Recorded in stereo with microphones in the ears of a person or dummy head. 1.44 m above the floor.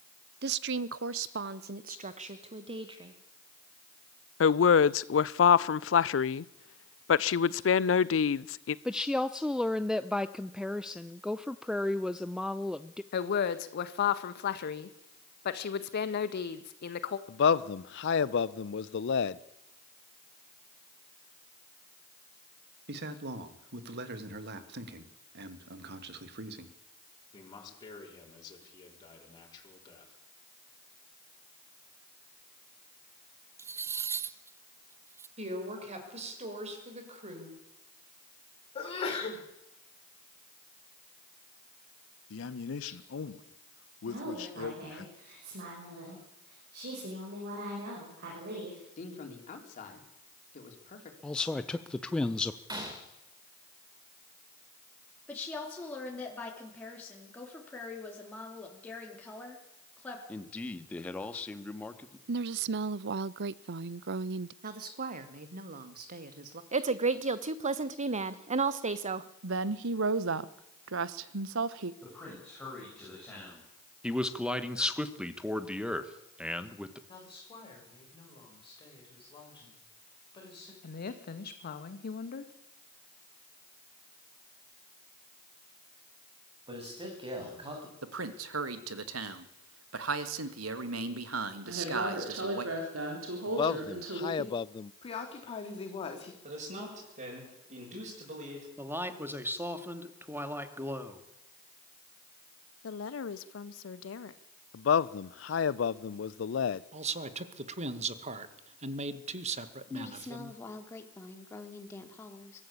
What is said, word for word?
This dream corresponds in its structure to a daydream. Her words were far from flattery, but she would spare no deeds. In but she also learned that by comparison, Gopher Prairie was a model of... Di- Her words were far from flattery, but she would spare no deeds in the... Co- above them, high above them, was the lead. She sat long, with the letters in her lap, thinking, and unconsciously freezing. We must bury him as if he had died a natural death. Here were kept the stores for the crew. The ammunition only, with oh, which Ayrton had... Smiled a little. She's the only one I know, I believe. Seen from the outside, it was perfect. Also, I took the twins up. But she also learned that by comparison, Gopher Prairie was a model of daring color, clever. Indeed, they had all seemed remarkable. And there's a smell of wild grapevine growing in... Now the squire made no long stay at his... Lo- it's a great deal too pleasant to be mad, and I'll stay so. Then he rose up, dressed himself he... The prince hurried to the town. He was gliding swiftly toward the earth, and with the... Now the squire made no long stay at his lodging, but as soon... And they have finished plowing, he wondered? But a stiff gale caught... The prince hurried to the town, but Hyacinthia remained behind, disguised as a... Wa- above them, high above them. Preoccupied as he was, he... Let us not, then, be induced to believe... The light was a softened twilight glow. The letter is from Sir Derek. Above them, high above them, was the lead. Also, I took the twins apart and made two separate men of them. The smell of wild grapevine growing in damp hollows.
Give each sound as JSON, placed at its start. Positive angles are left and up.
{"t": 0.4, "sound": "a woman speaking", "side_deg": -50, "distance_m": 0.9}
{"t": 4.4, "sound": "a woman speaking", "side_deg": 65, "distance_m": 0.8}
{"t": 8.8, "sound": "a woman speaking", "side_deg": 0, "distance_m": 0.5}
{"t": 13.1, "sound": "a woman speaking", "side_deg": 55, "distance_m": 1.5}
{"t": 17.3, "sound": "a man speaking", "side_deg": 70, "distance_m": 1.1}
{"t": 22.9, "sound": "a man speaking", "side_deg": -60, "distance_m": 2.5}
{"t": 27.3, "sound": "a man speaking", "side_deg": 30, "distance_m": 5.0}
{"t": 33.6, "sound": "cutlery clinking", "side_deg": -10, "distance_m": 0.8}
{"t": 35.4, "sound": "a woman speaking", "side_deg": -35, "distance_m": 6.0}
{"t": 38.8, "sound": "a sneeze", "side_deg": 30, "distance_m": 5.5}
{"t": 42.3, "sound": "a man speaking", "side_deg": 70, "distance_m": 1.3}
{"t": 44.1, "sound": "a woman speaking", "side_deg": -55, "distance_m": 6.0}
{"t": 49.0, "sound": "a man speaking", "side_deg": 50, "distance_m": 4.0}
{"t": 51.2, "sound": "a man speaking", "side_deg": 10, "distance_m": 1.0}
{"t": 52.7, "sound": "a gunshot", "side_deg": -25, "distance_m": 4.0}
{"t": 55.3, "sound": "a woman speaking", "side_deg": 15, "distance_m": 4.0}
{"t": 60.3, "sound": "a man speaking", "side_deg": 10, "distance_m": 1.9}
{"t": 62.3, "sound": "a woman speaking", "side_deg": -60, "distance_m": 0.7}
{"t": 64.6, "sound": "a woman speaking", "side_deg": -50, "distance_m": 2.0}
{"t": 66.7, "sound": "a woman speaking", "side_deg": -40, "distance_m": 1.2}
{"t": 69.4, "sound": "a woman speaking", "side_deg": -75, "distance_m": 1.1}
{"t": 72.0, "sound": "a man speaking", "side_deg": 5, "distance_m": 9.5}
{"t": 74.0, "sound": "a man speaking", "side_deg": 0, "distance_m": 1.3}
{"t": 77.1, "sound": "a woman speaking", "side_deg": 25, "distance_m": 7.5}
{"t": 80.8, "sound": "a woman speaking", "side_deg": 50, "distance_m": 2.0}
{"t": 86.7, "sound": "a man speaking", "side_deg": -30, "distance_m": 7.5}
{"t": 88.0, "sound": "a man speaking", "side_deg": -85, "distance_m": 1.9}
{"t": 91.7, "sound": "a woman speaking", "side_deg": -80, "distance_m": 4.0}
{"t": 93.5, "sound": "a man speaking", "side_deg": 30, "distance_m": 0.6}
{"t": 95.0, "sound": "a woman speaking", "side_deg": 30, "distance_m": 3.5}
{"t": 96.4, "sound": "a man speaking", "side_deg": -40, "distance_m": 8.0}
{"t": 98.8, "sound": "a man speaking", "side_deg": -10, "distance_m": 2.0}
{"t": 102.8, "sound": "a woman speaking", "side_deg": 85, "distance_m": 1.5}
{"t": 104.7, "sound": "a man speaking", "side_deg": 65, "distance_m": 0.9}
{"t": 106.9, "sound": "a man speaking", "side_deg": -35, "distance_m": 2.0}
{"t": 109.9, "sound": "a woman speaking", "side_deg": 20, "distance_m": 2.5}